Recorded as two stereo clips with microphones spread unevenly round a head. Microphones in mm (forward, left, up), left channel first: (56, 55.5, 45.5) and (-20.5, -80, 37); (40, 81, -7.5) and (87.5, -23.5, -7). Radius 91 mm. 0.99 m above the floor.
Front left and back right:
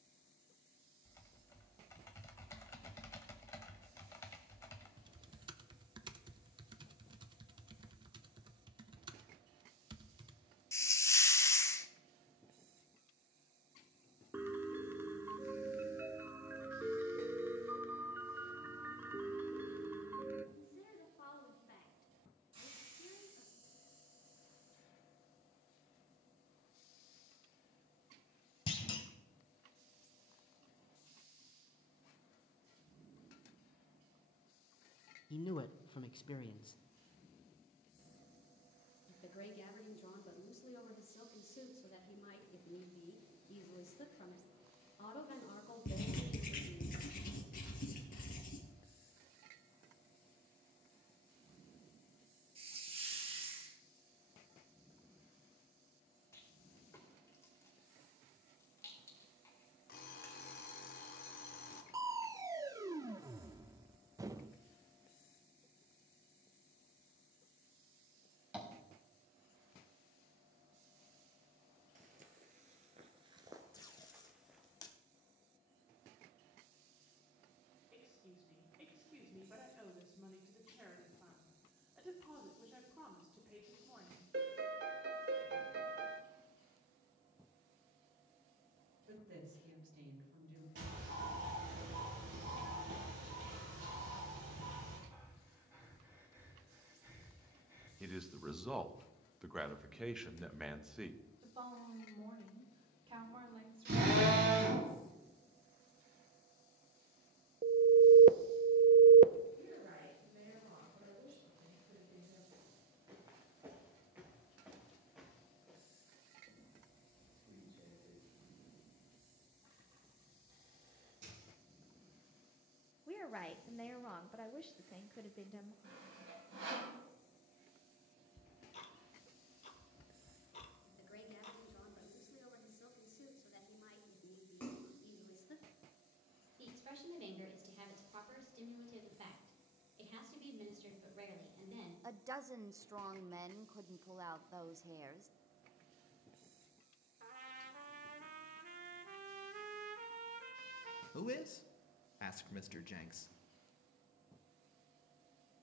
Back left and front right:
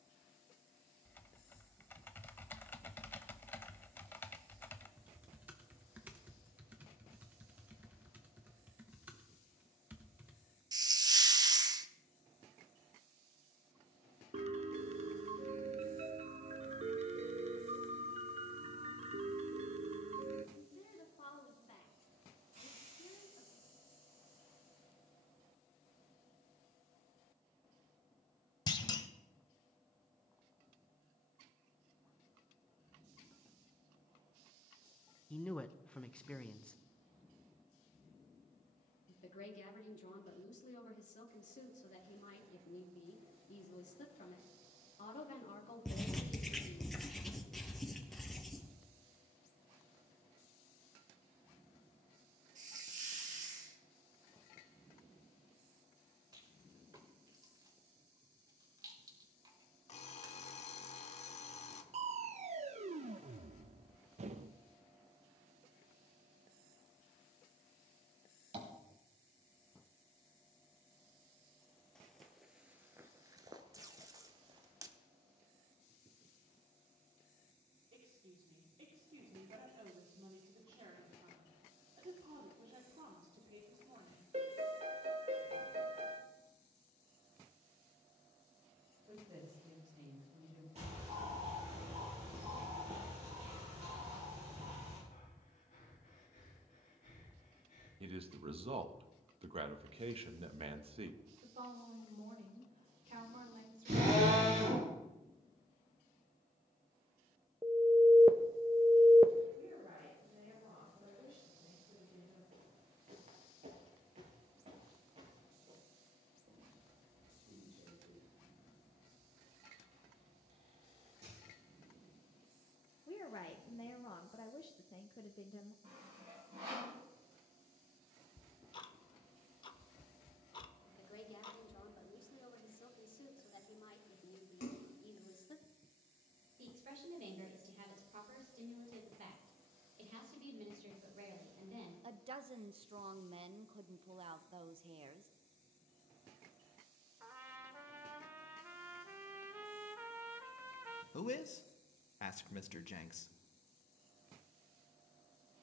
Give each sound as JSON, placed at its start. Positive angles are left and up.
{"t": 1.1, "sound": "typing on a keyboard", "azimuth_deg": 90, "distance_m": 0.8}
{"t": 5.0, "sound": "typing on a keyboard", "azimuth_deg": -130, "distance_m": 0.8}
{"t": 10.7, "sound": "a hiss", "azimuth_deg": -15, "distance_m": 0.7}
{"t": 14.3, "sound": "a piano", "azimuth_deg": -40, "distance_m": 0.8}
{"t": 20.6, "sound": "a woman speaking", "azimuth_deg": 95, "distance_m": 2.5}
{"t": 22.5, "sound": "a hiss", "azimuth_deg": -65, "distance_m": 7.0}
{"t": 28.7, "sound": "a clunk", "azimuth_deg": 100, "distance_m": 0.9}
{"t": 35.3, "sound": "a man speaking", "azimuth_deg": 45, "distance_m": 0.6}
{"t": 39.1, "sound": "a woman speaking", "azimuth_deg": 115, "distance_m": 2.5}
{"t": 45.9, "sound": "writing", "azimuth_deg": 25, "distance_m": 3.5}
{"t": 52.5, "sound": "a hiss", "azimuth_deg": -65, "distance_m": 2.0}
{"t": 56.3, "sound": "a rattle", "azimuth_deg": -10, "distance_m": 4.0}
{"t": 59.9, "sound": "an alarm clock", "azimuth_deg": 95, "distance_m": 1.1}
{"t": 61.9, "sound": "crushing", "azimuth_deg": -50, "distance_m": 0.5}
{"t": 68.5, "sound": "tapping", "azimuth_deg": -40, "distance_m": 4.0}
{"t": 72.0, "sound": "footsteps", "azimuth_deg": -165, "distance_m": 1.4}
{"t": 73.7, "sound": "tape being pulled", "azimuth_deg": -5, "distance_m": 1.3}
{"t": 77.9, "sound": "a woman speaking", "azimuth_deg": -35, "distance_m": 3.0}
{"t": 84.3, "sound": "a piano", "azimuth_deg": -105, "distance_m": 1.1}
{"t": 89.1, "sound": "a woman speaking", "azimuth_deg": -135, "distance_m": 5.5}
{"t": 90.8, "sound": "a bird", "azimuth_deg": -120, "distance_m": 6.5}
{"t": 95.1, "sound": "breathing", "azimuth_deg": 165, "distance_m": 6.0}
{"t": 98.0, "sound": "a man speaking", "azimuth_deg": -35, "distance_m": 1.0}
{"t": 101.4, "sound": "a woman speaking", "azimuth_deg": -65, "distance_m": 3.0}
{"t": 103.8, "sound": "a drill", "azimuth_deg": -100, "distance_m": 8.5}
{"t": 107.6, "sound": "an alarm", "azimuth_deg": -130, "distance_m": 0.5}
{"t": 109.5, "sound": "a woman speaking", "azimuth_deg": -130, "distance_m": 7.5}
{"t": 112.5, "sound": "footsteps", "azimuth_deg": -60, "distance_m": 5.0}
{"t": 116.4, "sound": "a squeak", "azimuth_deg": -60, "distance_m": 8.5}
{"t": 121.2, "sound": "a dropped coin", "azimuth_deg": -120, "distance_m": 7.0}
{"t": 123.1, "sound": "a woman speaking", "azimuth_deg": 145, "distance_m": 0.7}
{"t": 125.8, "sound": "sawing", "azimuth_deg": -125, "distance_m": 4.0}
{"t": 128.4, "sound": "ticking", "azimuth_deg": 95, "distance_m": 0.8}
{"t": 130.8, "sound": "a woman speaking", "azimuth_deg": 70, "distance_m": 2.5}
{"t": 134.6, "sound": "a splash", "azimuth_deg": 140, "distance_m": 2.0}
{"t": 136.6, "sound": "a woman speaking", "azimuth_deg": -75, "distance_m": 3.5}
{"t": 142.0, "sound": "a woman speaking", "azimuth_deg": -55, "distance_m": 0.6}
{"t": 147.2, "sound": "a trumpet", "azimuth_deg": -130, "distance_m": 0.7}
{"t": 151.1, "sound": "a man speaking", "azimuth_deg": 100, "distance_m": 0.8}